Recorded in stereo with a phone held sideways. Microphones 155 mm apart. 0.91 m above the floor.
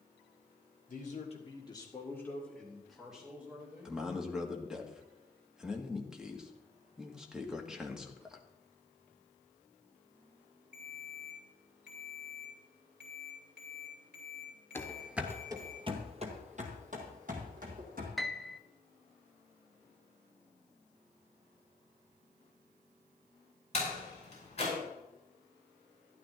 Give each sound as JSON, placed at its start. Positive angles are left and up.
{"t": 0.9, "sound": "a man speaking", "side_deg": 50, "distance_m": 2.5}
{"t": 3.9, "sound": "a man speaking", "side_deg": -5, "distance_m": 1.7}
{"t": 10.7, "sound": "a ringtone", "side_deg": -75, "distance_m": 2.5}
{"t": 14.8, "sound": "running footsteps", "side_deg": 15, "distance_m": 1.1}
{"t": 18.2, "sound": "a piano", "side_deg": 0, "distance_m": 0.8}
{"t": 23.7, "sound": "a door slam", "side_deg": 40, "distance_m": 5.5}